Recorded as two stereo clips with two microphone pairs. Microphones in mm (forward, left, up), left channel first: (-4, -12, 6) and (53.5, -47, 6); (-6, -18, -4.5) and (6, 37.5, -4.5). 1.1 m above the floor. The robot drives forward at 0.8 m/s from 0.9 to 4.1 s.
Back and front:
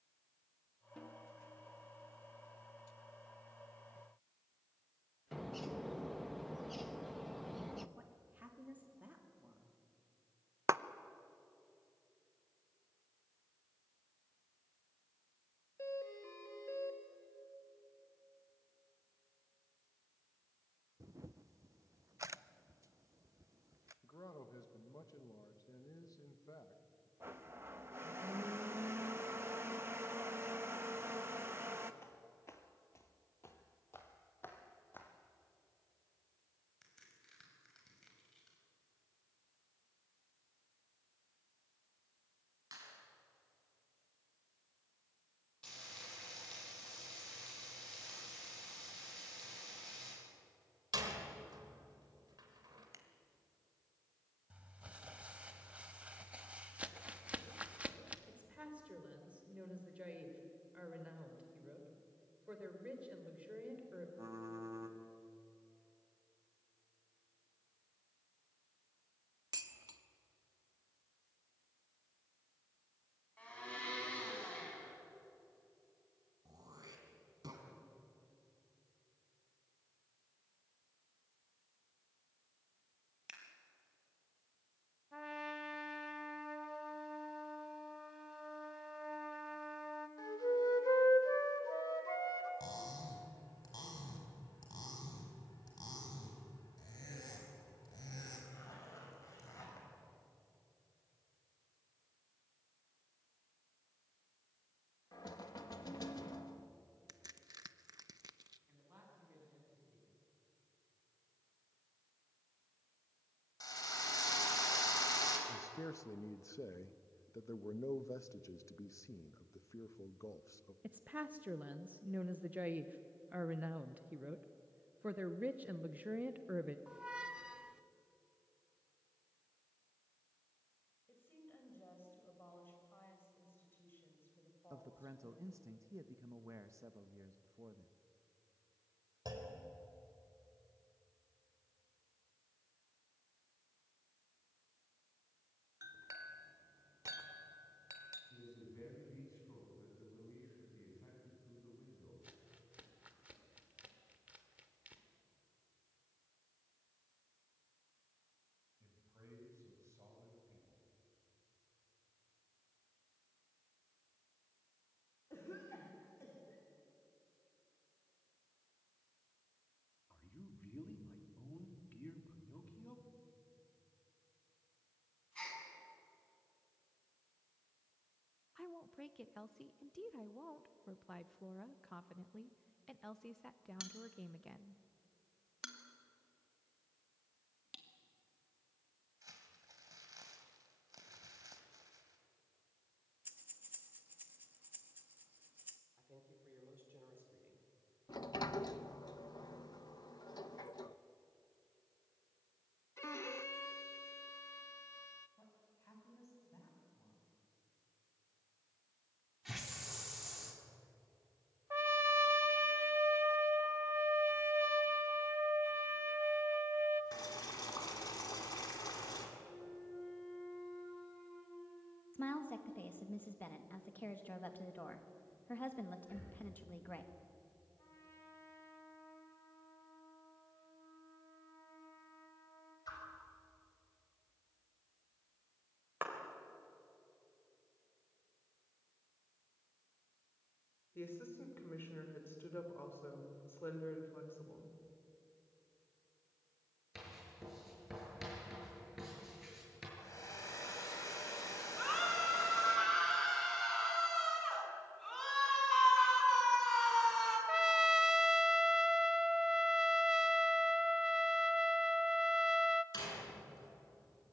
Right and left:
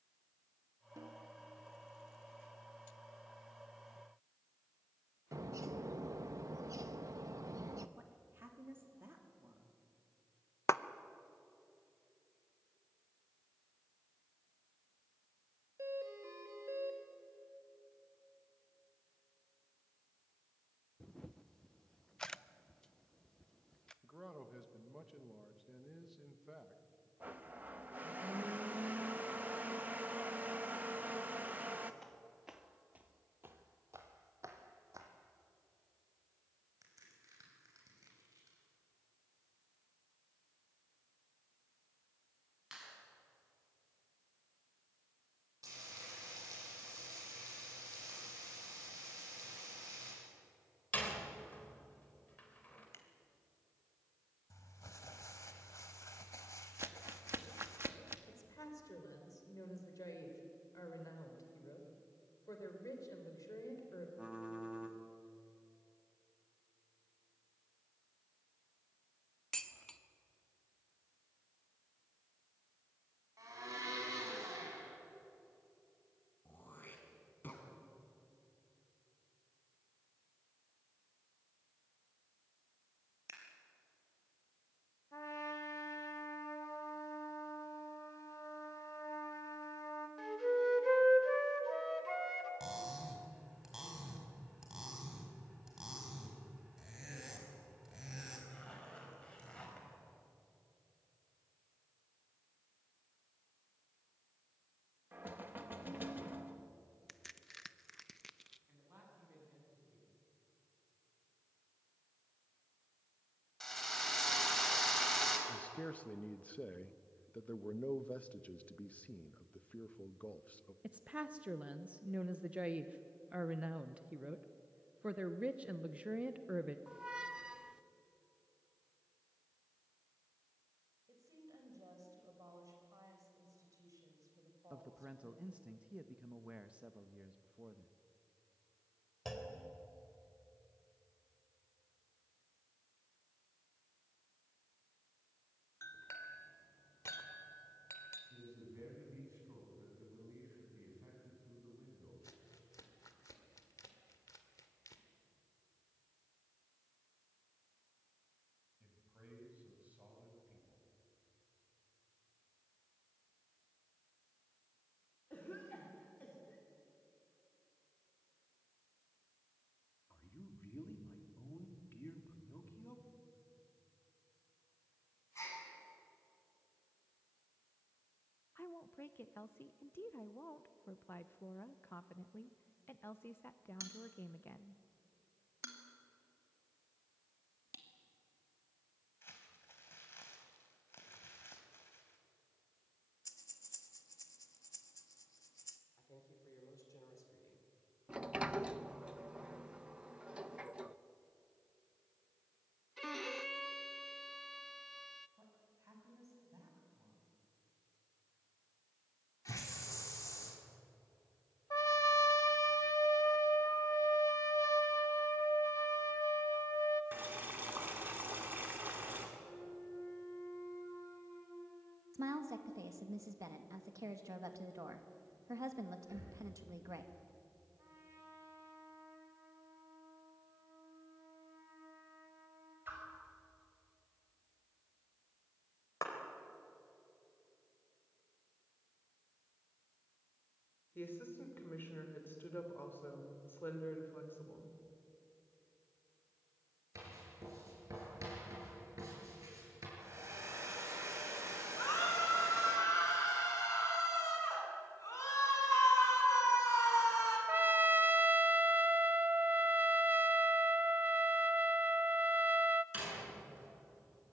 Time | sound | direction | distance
1.0 | a snare drum | 70° left | 1.7 m
5.3 | a bird | 55° left | 0.8 m
8.0 | a woman speaking | 30° left | 3 m
10.7 | a clap | 75° right | 0.6 m
15.8 | a doorbell | 105° left | 3 m
21.0 | a camera shutter | 30° right | 0.5 m
24.0 | a man speaking | 160° left | 1.5 m
27.2 | a blender | 20° left | 1.1 m
32.0 | footsteps | 175° left | 1.4 m
36.8 | a crack | 65° left | 6 m
42.7 | a clap | 5° right | 6.5 m
45.6 | frying | 70° left | 9.5 m
50.9 | a door slam | 40° right | 3.5 m
52.9 | scissors | 65° right | 2 m
54.5 | crumpling | 100° right | 1.7 m
56.8 | crumpling | 35° left | 1.1 m
58.3 | a woman speaking | 105° right | 3.5 m
64.2 | typing on a keyboard | 5° left | 2.5 m
69.5 | dishes clattering | 25° right | 1.4 m
73.4 | a blender | 75° left | 6.5 m
76.5 | throat clearing | 50° right | 4 m
83.3 | scissors | 45° left | 4 m
85.1 | a trumpet | 115° right | 1.9 m
90.2 | a flute | 165° left | 2.5 m
92.6 | cutlery clinking | 160° left | 4.5 m
98.5 | a zipper | 175° right | 5.5 m
105.1 | knocking | 130° left | 1.3 m
107.1 | a crack | 20° right | 0.7 m
108.7 | a man speaking | 25° left | 8 m
113.6 | a drill | 175° left | 4 m
115.5 | a man speaking | 170° right | 0.8 m
120.8 | a woman speaking | 20° left | 0.9 m
126.9 | a squeak | 20° left | 0.7 m
131.1 | a woman speaking | 90° left | 4.5 m
134.7 | a man speaking | 10° left | 0.8 m
139.2 | a clunk | 15° right | 4 m
145.8 | a clink | 70° right | 2 m
148.3 | a man speaking | 110° left | 7.5 m
152.2 | crumpling | 100° right | 2.0 m
158.8 | a man speaking | 10° left | 5.5 m
165.3 | a cough | 165° right | 3 m
170.1 | a man speaking | 150° right | 2.5 m
175.3 | a gasp | 140° right | 9 m
178.6 | a woman speaking | 125° right | 0.6 m
183.8 | a bell | 45° left | 2.5 m
189.2 | crumpling | 60° right | 3 m
193.2 | breathing | 95° right | 1.2 m
196.0 | a man speaking | 90° right | 3.5 m
198.1 | a sliding door | 145° left | 0.7 m
203.0 | a violin | 170° left | 0.6 m
205.4 | a woman speaking | 105° left | 6.5 m
209.4 | a hiss | 120° right | 3.5 m
211.7 | a trumpet | 85° right | 1.4 m
217.1 | boiling | 130° left | 3 m
219.4 | a flute | 130° right | 5 m
222.1 | a woman speaking | 85° left | 1.9 m
226.0 | breathing | 90° left | 4.5 m
227.8 | a trumpet | 110° left | 4.5 m
232.9 | a whoosh | 130° left | 6 m
236.0 | a clap | 95° right | 4 m
240.9 | a woman speaking | 155° right | 3.5 m
246.9 | writing | 55° left | 7 m
250.0 | a hair dryer | 110° left | 4.5 m
251.8 | a scream | 130° right | 9 m
257.5 | a trumpet | 40° left | 0.5 m
262.9 | a door slam | 135° left | 8.5 m